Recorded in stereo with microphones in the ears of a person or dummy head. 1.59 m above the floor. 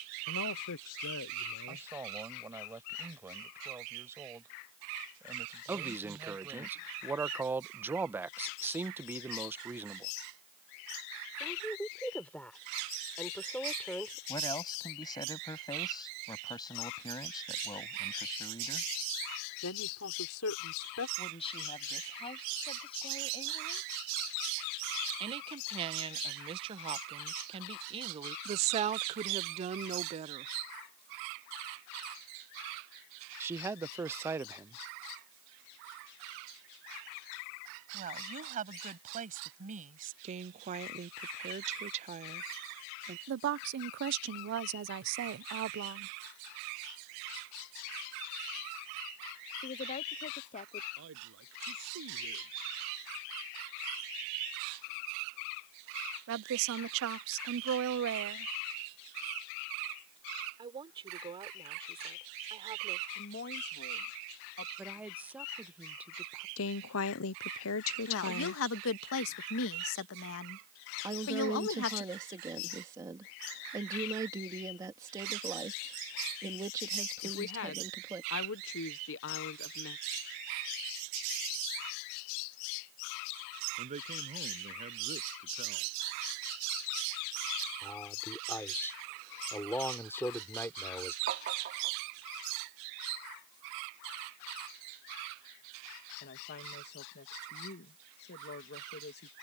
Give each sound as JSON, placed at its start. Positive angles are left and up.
{"t": 0.3, "sound": "a man speaking", "side_deg": 75}
{"t": 1.7, "sound": "a man speaking", "side_deg": -15}
{"t": 5.7, "sound": "a man speaking", "side_deg": -10}
{"t": 11.4, "sound": "a woman speaking", "side_deg": 10}
{"t": 14.3, "sound": "a man speaking", "side_deg": 25}
{"t": 19.6, "sound": "a woman speaking", "side_deg": 75}
{"t": 21.2, "sound": "a woman speaking", "side_deg": 30}
{"t": 25.2, "sound": "a woman speaking", "side_deg": -30}
{"t": 28.4, "sound": "a woman speaking", "side_deg": -35}
{"t": 33.4, "sound": "a man speaking", "side_deg": -10}
{"t": 37.9, "sound": "a woman speaking", "side_deg": -40}
{"t": 40.2, "sound": "a woman speaking", "side_deg": -35}
{"t": 43.3, "sound": "a woman speaking", "side_deg": -60}
{"t": 49.6, "sound": "a woman speaking", "side_deg": 35}
{"t": 51.0, "sound": "a man speaking", "side_deg": -75}
{"t": 56.3, "sound": "a woman speaking", "side_deg": -70}
{"t": 60.6, "sound": "a woman speaking", "side_deg": -30}
{"t": 63.1, "sound": "a woman speaking", "side_deg": 55}
{"t": 64.8, "sound": "a woman speaking", "side_deg": -10}
{"t": 66.6, "sound": "a woman speaking", "side_deg": 75}
{"t": 68.1, "sound": "a woman speaking", "side_deg": 70}
{"t": 71.0, "sound": "a woman speaking", "side_deg": -15}
{"t": 77.2, "sound": "a woman speaking", "side_deg": 70}
{"t": 83.8, "sound": "a man speaking", "side_deg": -40}
{"t": 87.8, "sound": "a man speaking", "side_deg": 15}
{"t": 91.3, "sound": "tapping", "side_deg": -50}
{"t": 96.2, "sound": "a woman speaking", "side_deg": 50}